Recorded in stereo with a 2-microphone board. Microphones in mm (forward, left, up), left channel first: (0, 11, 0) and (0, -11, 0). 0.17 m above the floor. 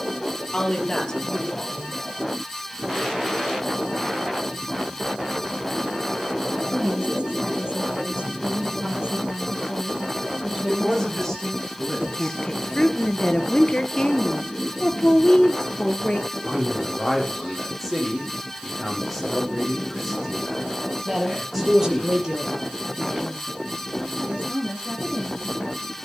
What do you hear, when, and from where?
0.5 s a woman speaking: 30° left (ahead or behind), 4 m
6.7 s a woman speaking: 40° right (ahead or behind), 5.5 m
10.7 s a man speaking: 15° left (ahead or behind), 9.5 m
12.0 s a woman speaking: 40° left (ahead or behind), 2.5 m
16.5 s a man speaking: 5° right (ahead or behind), 10 m
21.1 s a man speaking: 25° right (ahead or behind), 5.5 m
24.2 s a woman speaking: 50° right (ahead or behind), 3.5 m